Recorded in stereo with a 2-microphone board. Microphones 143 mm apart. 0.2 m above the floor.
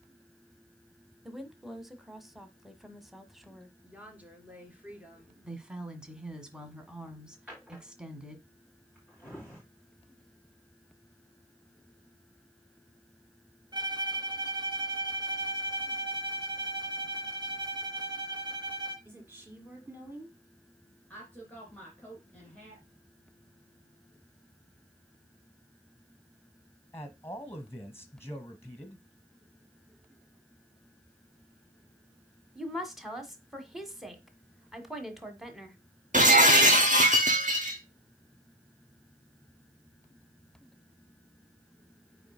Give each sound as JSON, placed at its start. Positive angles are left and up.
{"t": 1.2, "sound": "a woman speaking", "side_deg": 0, "distance_m": 1.1}
{"t": 3.8, "sound": "a woman speaking", "side_deg": -10, "distance_m": 2.5}
{"t": 5.4, "sound": "a woman speaking", "side_deg": -5, "distance_m": 1.4}
{"t": 7.5, "sound": "a drawer", "side_deg": -10, "distance_m": 4.5}
{"t": 13.7, "sound": "a violin", "side_deg": -30, "distance_m": 2.5}
{"t": 19.1, "sound": "a woman speaking", "side_deg": -10, "distance_m": 5.0}
{"t": 21.1, "sound": "a woman speaking", "side_deg": 10, "distance_m": 3.0}
{"t": 26.9, "sound": "a man speaking", "side_deg": 15, "distance_m": 1.1}
{"t": 32.5, "sound": "a woman speaking", "side_deg": 0, "distance_m": 1.8}
{"t": 36.1, "sound": "breaking glass", "side_deg": -55, "distance_m": 2.0}